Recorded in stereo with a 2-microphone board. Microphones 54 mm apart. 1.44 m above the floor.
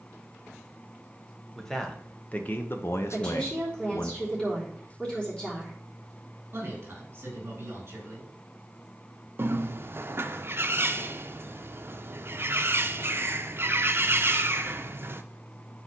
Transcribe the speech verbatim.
With that, they gave the boy his way. Patricio glanced when... through the door, which was ajar. Plenty of time, said de Morbihan cheerfully.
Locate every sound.
1.6 s a man speaking: 5° left (ahead or behind), 1.2 m; by 4.1 s 75° left (ahead or behind), 1.0 m
3.1 s a woman speaking: 20° left (ahead or behind), 3.5 m
6.5 s a man speaking: 45° right (ahead or behind), 3.5 m
9.4 s a bird: 45° right (ahead or behind), 0.5 m